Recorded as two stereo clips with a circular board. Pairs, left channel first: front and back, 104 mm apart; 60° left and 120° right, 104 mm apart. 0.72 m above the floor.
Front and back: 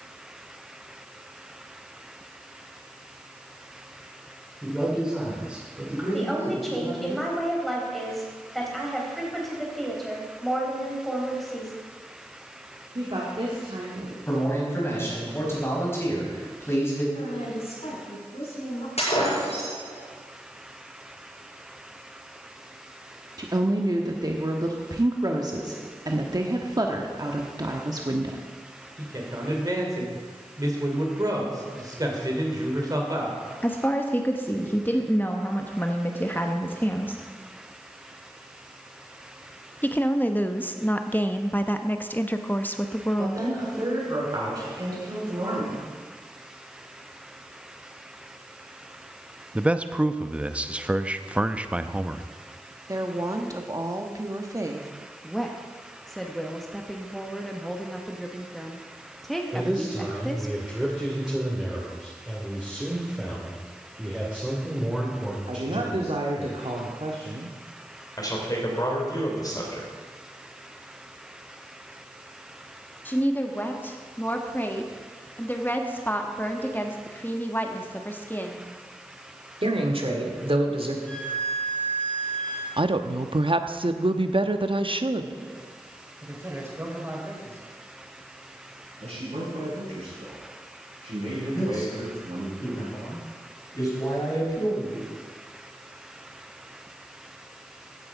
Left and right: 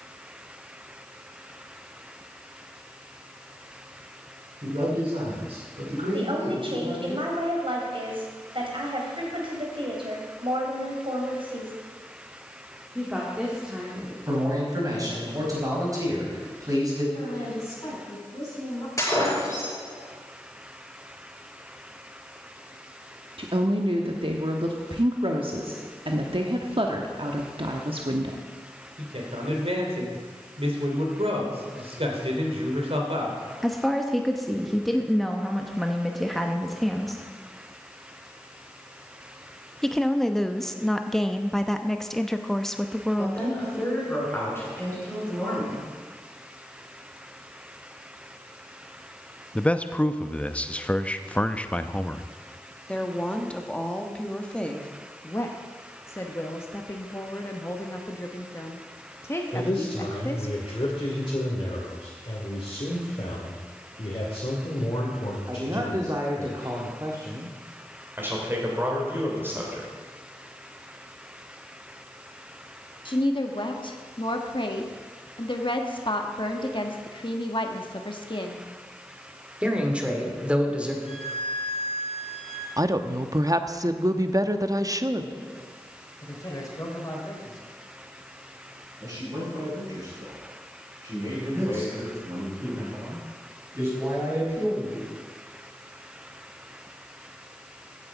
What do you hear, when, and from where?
4.6 s a man speaking: 90° right, 6.5 m; by 7.1 s 120° right, 6 m
6.1 s a woman speaking: 90° right, 3.5 m
12.9 s a woman speaking: 160° left, 2 m
14.3 s a man speaking: 65° right, 5 m
17.1 s a woman speaking: straight ahead, 5 m
19.0 s breaking glass: straight ahead, 7.5 m
23.4 s a woman speaking: 135° right, 1.1 m
29.0 s a man speaking: 130° right, 3 m
33.6 s a woman speaking: 30° right, 1.0 m
39.8 s a woman speaking: 20° right, 0.7 m
43.2 s a woman speaking: 130° left, 6.5 m
49.5 s a man speaking: 120° left, 0.5 m
52.9 s a woman speaking: 135° left, 1.3 m
55.2 s a woman speaking: 85° left, 1.1 m
59.5 s a man speaking: 95° left, 2 m
65.5 s a man speaking: 175° right, 1.5 m
68.2 s a man speaking: 50° right, 3.5 m
73.0 s a woman speaking: 65° left, 1.3 m
79.6 s a man speaking: 165° left, 2 m
81.0 s a violin: 80° left, 2 m
82.8 s a woman speaking: 165° right, 0.8 m
86.2 s a man speaking: 115° left, 3.5 m
89.0 s a man speaking: 175° right, 7 m
91.5 s a man speaking: 55° right, 5 m